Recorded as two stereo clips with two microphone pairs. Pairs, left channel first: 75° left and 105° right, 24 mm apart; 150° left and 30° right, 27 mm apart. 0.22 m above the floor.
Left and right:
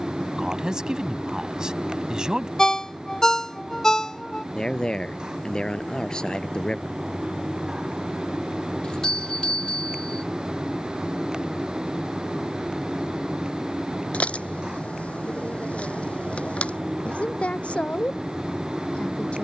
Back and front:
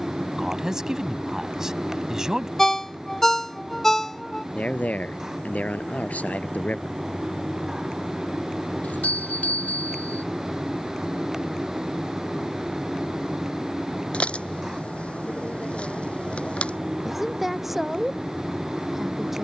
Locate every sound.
0.4 s a man speaking: 80° right
2.6 s a ringtone: 90° left
4.5 s a man speaking: 130° left
8.8 s a doorbell: 130° left
14.1 s dishes clattering: 105° left
17.1 s a woman speaking: 50° left